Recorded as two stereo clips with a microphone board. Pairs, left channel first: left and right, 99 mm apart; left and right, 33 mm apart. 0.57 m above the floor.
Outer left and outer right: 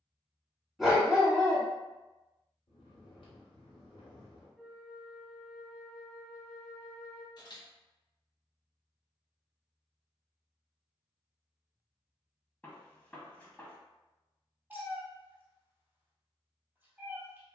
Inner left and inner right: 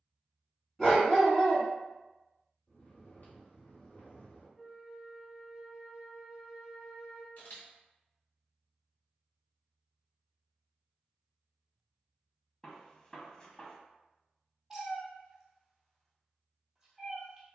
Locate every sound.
0.8 s a dog barking: centre (ahead or behind), 1.5 m
2.7 s snoring: 60° left (ahead or behind), 1.1 m
4.6 s a flute: centre (ahead or behind), 0.6 m
7.4 s a camera shutter: 45° left (ahead or behind), 1.2 m
12.6 s a gunshot: 15° left (ahead or behind), 0.7 m
14.7 s a cat meowing: 20° right (ahead or behind), 1.2 m